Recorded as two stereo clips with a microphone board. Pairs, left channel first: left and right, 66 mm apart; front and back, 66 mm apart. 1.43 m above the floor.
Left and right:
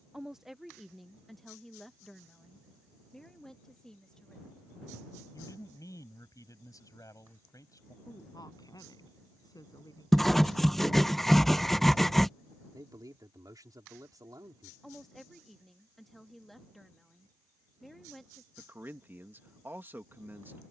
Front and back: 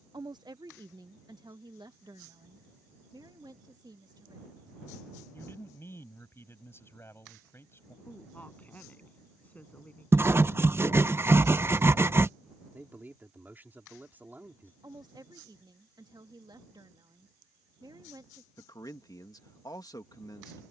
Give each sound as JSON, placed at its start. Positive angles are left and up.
{"t": 0.1, "sound": "a woman speaking", "azimuth_deg": -170}
{"t": 5.3, "sound": "a man speaking", "azimuth_deg": 55}
{"t": 8.1, "sound": "a woman speaking", "azimuth_deg": 70}
{"t": 10.1, "sound": "writing", "azimuth_deg": 175}
{"t": 12.7, "sound": "a man speaking", "azimuth_deg": -115}
{"t": 14.8, "sound": "a woman speaking", "azimuth_deg": 175}
{"t": 18.6, "sound": "a man speaking", "azimuth_deg": -30}